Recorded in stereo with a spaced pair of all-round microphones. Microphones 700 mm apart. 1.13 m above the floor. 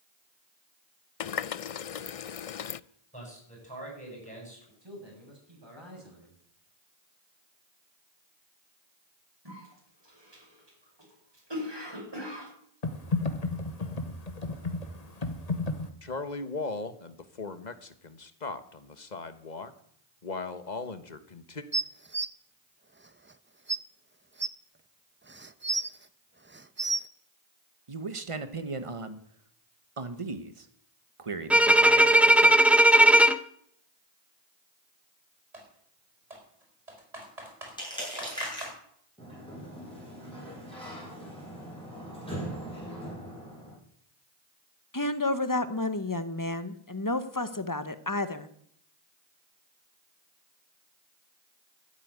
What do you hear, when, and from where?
1.2 s a running tap: 55° left (ahead or behind), 0.5 m
3.1 s a man speaking: 10° left (ahead or behind), 9.5 m
4.8 s a man speaking: 40° right (ahead or behind), 6.5 m
9.4 s a cough: 35° right (ahead or behind), 6 m
12.8 s typing on a keyboard: 65° left (ahead or behind), 1.5 m
16.0 s a man speaking: 80° left, 1.4 m
21.7 s dishes clattering: 20° right (ahead or behind), 0.5 m
27.9 s a man speaking: 45° right (ahead or behind), 1.1 m
31.5 s a violin: centre (ahead or behind), 0.7 m
35.5 s typing on a keyboard: 60° right (ahead or behind), 5.5 m
37.8 s crushing: 5° left (ahead or behind), 8 m
39.2 s a sliding door: 10° left (ahead or behind), 8 m
44.9 s a woman speaking: 30° left (ahead or behind), 1.0 m